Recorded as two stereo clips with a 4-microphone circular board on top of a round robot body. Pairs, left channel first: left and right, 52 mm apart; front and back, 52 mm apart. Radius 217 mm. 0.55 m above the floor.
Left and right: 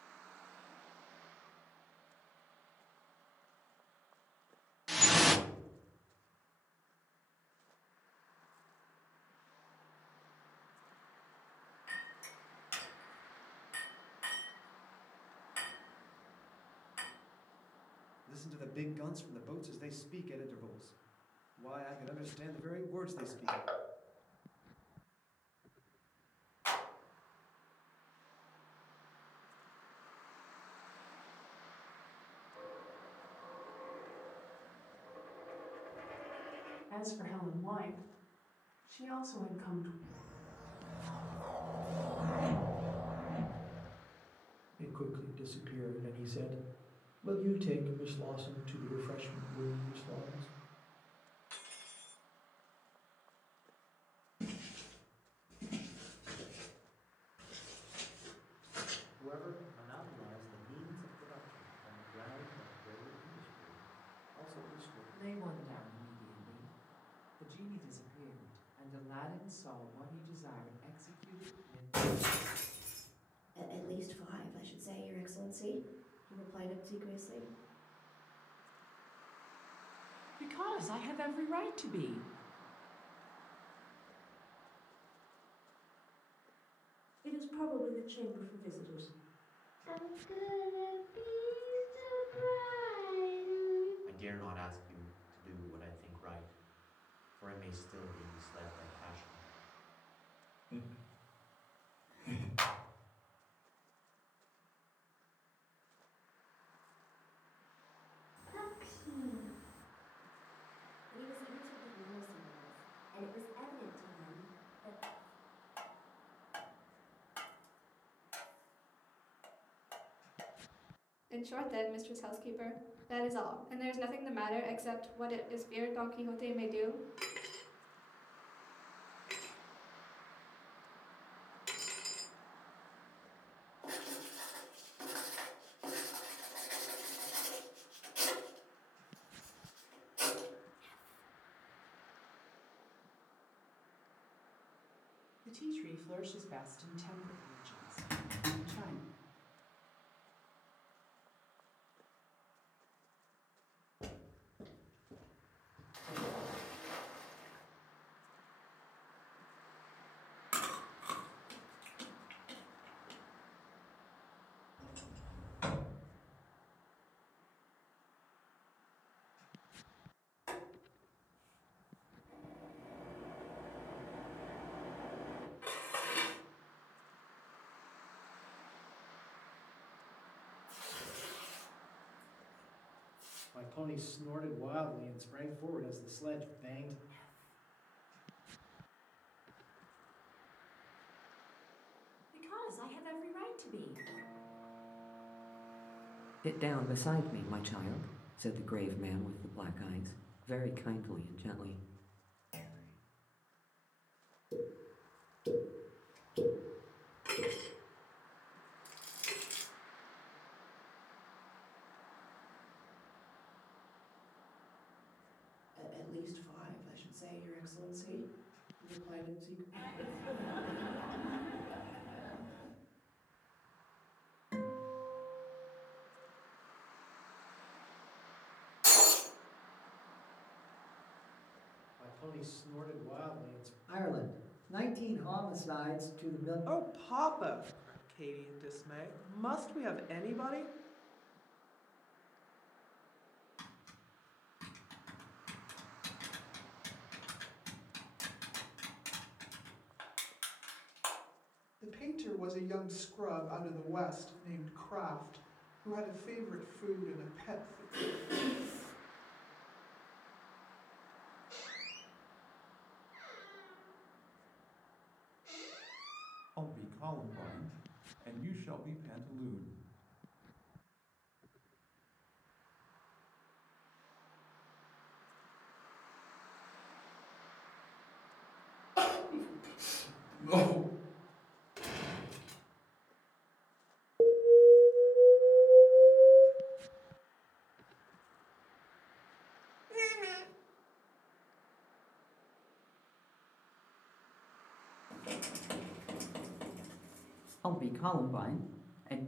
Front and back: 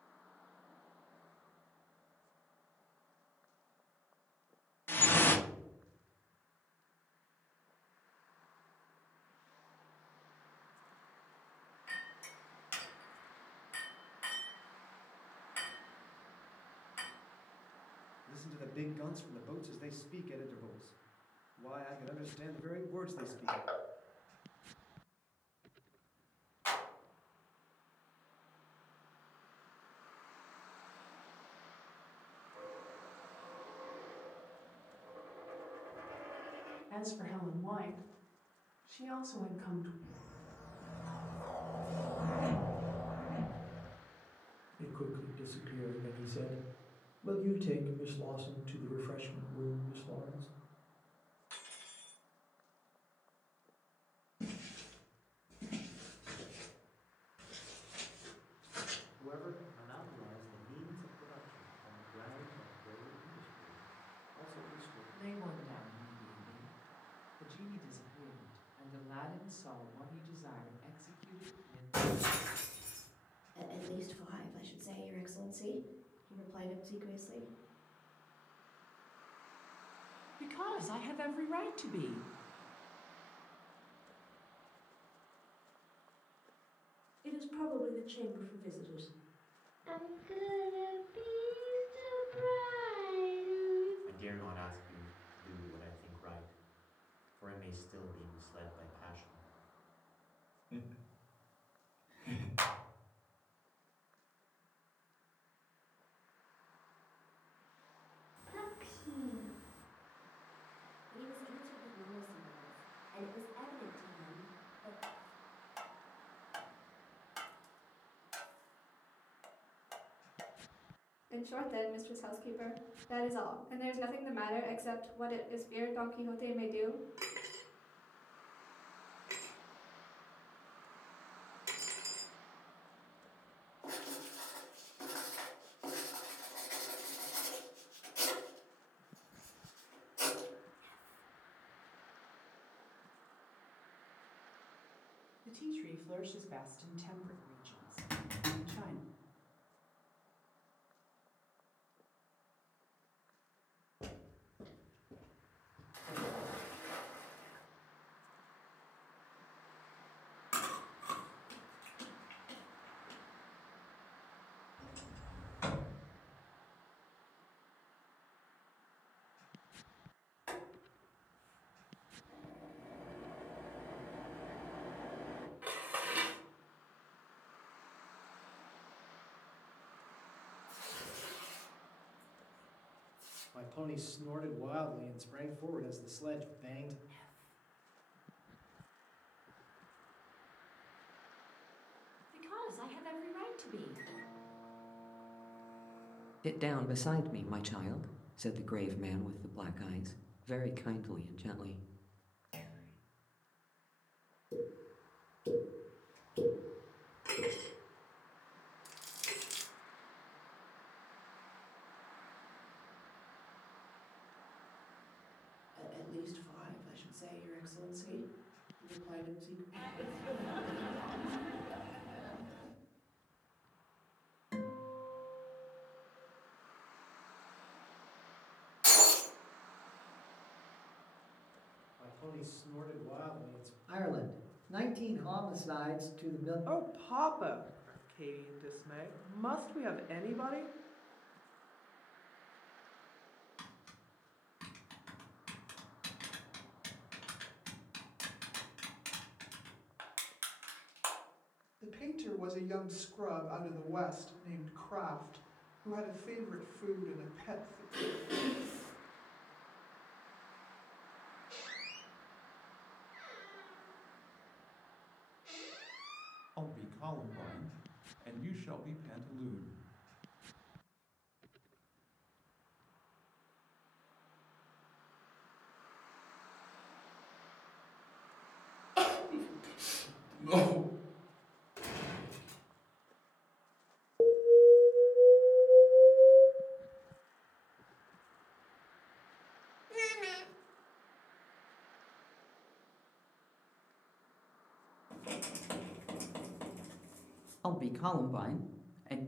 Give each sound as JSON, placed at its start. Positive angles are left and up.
{"t": 4.9, "sound": "dripping", "azimuth_deg": 0, "distance_m": 0.6}
{"t": 11.9, "sound": "a clink", "azimuth_deg": 50, "distance_m": 1.8}
{"t": 18.3, "sound": "a man speaking", "azimuth_deg": 20, "distance_m": 0.9}
{"t": 23.2, "sound": "crushing", "azimuth_deg": -5, "distance_m": 1.4}
{"t": 26.6, "sound": "a clap", "azimuth_deg": 45, "distance_m": 2.0}
{"t": 32.5, "sound": "a dropped coin", "azimuth_deg": 165, "distance_m": 0.5}
{"t": 36.9, "sound": "a woman speaking", "azimuth_deg": 45, "distance_m": 1.9}
{"t": 40.0, "sound": "a whoosh", "azimuth_deg": -30, "distance_m": 1.0}
{"t": 44.8, "sound": "a man speaking", "azimuth_deg": -30, "distance_m": 1.1}
{"t": 51.5, "sound": "cutlery clinking", "azimuth_deg": 45, "distance_m": 1.5}
{"t": 54.4, "sound": "footsteps", "azimuth_deg": -30, "distance_m": 0.8}
{"t": 59.2, "sound": "a man speaking", "azimuth_deg": -40, "distance_m": 1.5}
{"t": 65.1, "sound": "a woman speaking", "azimuth_deg": 60, "distance_m": 1.2}
{"t": 71.9, "sound": "breaking glass", "azimuth_deg": 40, "distance_m": 1.3}
{"t": 73.5, "sound": "a woman speaking", "azimuth_deg": 60, "distance_m": 1.5}
{"t": 80.4, "sound": "a woman speaking", "azimuth_deg": -35, "distance_m": 0.6}
{"t": 87.2, "sound": "a woman speaking", "azimuth_deg": 75, "distance_m": 1.9}
{"t": 89.9, "sound": "singing", "azimuth_deg": 115, "distance_m": 0.6}
{"t": 94.0, "sound": "a man speaking", "azimuth_deg": -25, "distance_m": 1.4}
{"t": 100.7, "sound": "laughter", "azimuth_deg": 65, "distance_m": 1.4}
{"t": 102.6, "sound": "a clap", "azimuth_deg": 155, "distance_m": 0.8}
{"t": 108.4, "sound": "a child speaking", "azimuth_deg": 90, "distance_m": 1.4}
{"t": 111.1, "sound": "a woman speaking", "azimuth_deg": 60, "distance_m": 1.8}
{"t": 115.0, "sound": "tapping", "azimuth_deg": 90, "distance_m": 1.2}
{"t": 121.3, "sound": "a woman speaking", "azimuth_deg": -5, "distance_m": 1.1}
{"t": 127.2, "sound": "cutlery clinking", "azimuth_deg": -175, "distance_m": 0.5}
{"t": 133.8, "sound": "writing", "azimuth_deg": -25, "distance_m": 0.8}
{"t": 140.8, "sound": "whispering", "azimuth_deg": -175, "distance_m": 0.8}
{"t": 145.4, "sound": "a woman speaking", "azimuth_deg": -150, "distance_m": 1.3}
{"t": 148.0, "sound": "a zipper", "azimuth_deg": 55, "distance_m": 1.0}
{"t": 154.0, "sound": "footsteps", "azimuth_deg": -110, "distance_m": 0.6}
{"t": 155.9, "sound": "a splash", "azimuth_deg": 25, "distance_m": 1.1}
{"t": 160.5, "sound": "chewing", "azimuth_deg": -35, "distance_m": 0.7}
{"t": 164.8, "sound": "a sliding door", "azimuth_deg": 40, "distance_m": 1.6}
{"t": 170.5, "sound": "boiling", "azimuth_deg": 65, "distance_m": 1.4}
{"t": 175.6, "sound": "dishes clattering", "azimuth_deg": 130, "distance_m": 0.7}
{"t": 180.7, "sound": "tearing paper", "azimuth_deg": 25, "distance_m": 0.5}
{"t": 183.5, "sound": "a man speaking", "azimuth_deg": 105, "distance_m": 1.0}
{"t": 187.1, "sound": "whispering", "azimuth_deg": 90, "distance_m": 2.0}
{"t": 192.3, "sound": "a woman speaking", "azimuth_deg": 120, "distance_m": 0.9}
{"t": 193.9, "sound": "a microwave", "azimuth_deg": 25, "distance_m": 1.0}
{"t": 196.4, "sound": "a man speaking", "azimuth_deg": 70, "distance_m": 0.6}
{"t": 202.5, "sound": "a clunk", "azimuth_deg": 70, "distance_m": 0.7}
{"t": 204.5, "sound": "a pop", "azimuth_deg": -5, "distance_m": 1.6}
{"t": 207.2, "sound": "cutlery clinking", "azimuth_deg": 35, "distance_m": 0.9}
{"t": 208.8, "sound": "crushing", "azimuth_deg": 90, "distance_m": 0.9}
{"t": 215.8, "sound": "a woman speaking", "azimuth_deg": 85, "distance_m": 2.0}
{"t": 219.7, "sound": "laughter", "azimuth_deg": 90, "distance_m": 1.3}
{"t": 224.5, "sound": "a guitar", "azimuth_deg": -85, "distance_m": 1.2}
{"t": 228.8, "sound": "breaking glass", "azimuth_deg": 65, "distance_m": 1.5}
{"t": 232.0, "sound": "a man speaking", "azimuth_deg": 15, "distance_m": 1.2}
{"t": 233.9, "sound": "a man speaking", "azimuth_deg": 120, "distance_m": 1.4}
{"t": 236.7, "sound": "a woman speaking", "azimuth_deg": -175, "distance_m": 0.7}
{"t": 243.6, "sound": "tapping", "azimuth_deg": 75, "distance_m": 1.2}
{"t": 250.0, "sound": "crushing", "azimuth_deg": 135, "distance_m": 0.6}
{"t": 251.8, "sound": "a woman speaking", "azimuth_deg": 140, "distance_m": 1.2}
{"t": 257.9, "sound": "throat clearing", "azimuth_deg": 75, "distance_m": 1.4}
{"t": 261.5, "sound": "a squeak", "azimuth_deg": 80, "distance_m": 1.7}
{"t": 266.6, "sound": "a man speaking", "azimuth_deg": -100, "distance_m": 0.8}
{"t": 279.0, "sound": "crying", "azimuth_deg": 95, "distance_m": 1.3}
{"t": 281.8, "sound": "a gunshot", "azimuth_deg": -10, "distance_m": 1.4}
{"t": 284.2, "sound": "an alarm", "azimuth_deg": -110, "distance_m": 0.5}
{"t": 289.9, "sound": "a child speaking", "azimuth_deg": -85, "distance_m": 0.5}
{"t": 295.1, "sound": "writing", "azimuth_deg": 40, "distance_m": 1.7}
{"t": 297.6, "sound": "a man speaking", "azimuth_deg": 75, "distance_m": 0.7}